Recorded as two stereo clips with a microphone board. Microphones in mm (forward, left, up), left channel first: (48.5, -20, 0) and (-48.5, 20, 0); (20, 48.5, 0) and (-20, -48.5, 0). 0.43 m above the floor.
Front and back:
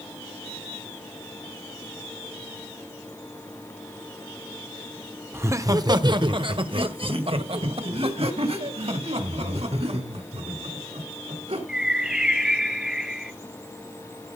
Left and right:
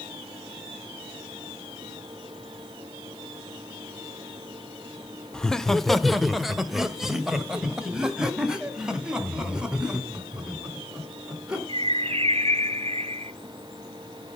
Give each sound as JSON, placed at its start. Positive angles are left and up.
{"t": 5.3, "sound": "laughter", "azimuth_deg": 140, "distance_m": 0.9}
{"t": 11.7, "sound": "a bird", "azimuth_deg": -120, "distance_m": 0.9}